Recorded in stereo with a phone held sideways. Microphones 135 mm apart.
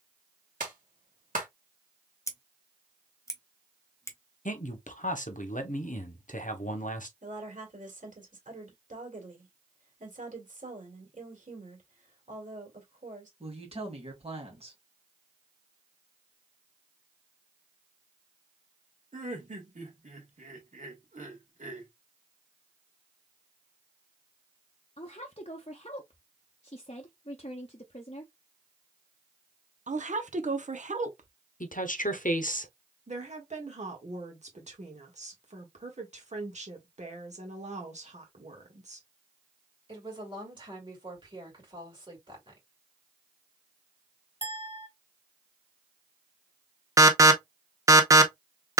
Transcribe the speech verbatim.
Can't you possibly let me in to have one last... The latter half of this sentence was uttered doggedly and sounded sullen and ill-humored, although, of course... Will you tell me your plans? I'll have to go for help, she said, returning to the prisoner. I'll have to go for help. He touched her face. There have been hot words between us, for perfect friendship bears and allows hot words. It was a long time before Pierre could fall asleep that night.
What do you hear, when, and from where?
0.6 s a clap: 80° right, 1.8 m
2.3 s scissors: 20° left (ahead or behind), 0.9 m
4.5 s a man speaking: 70° left (ahead or behind), 0.9 m
7.2 s a woman speaking: 70° right (ahead or behind), 2 m
13.4 s a woman speaking: 45° right (ahead or behind), 2 m
19.1 s laughter: 70° right (ahead or behind), 1.7 m
25.0 s a woman speaking: 50° left (ahead or behind), 0.6 m
29.9 s a woman speaking: 65° right (ahead or behind), 0.8 m
31.6 s a woman speaking: 80° left, 0.7 m
33.1 s a woman speaking: 60° right (ahead or behind), 1.6 m
39.9 s a woman speaking: 35° right (ahead or behind), 2.5 m
44.4 s a clink: 40° right (ahead or behind), 3 m
47.0 s an alarm: 25° right (ahead or behind), 0.7 m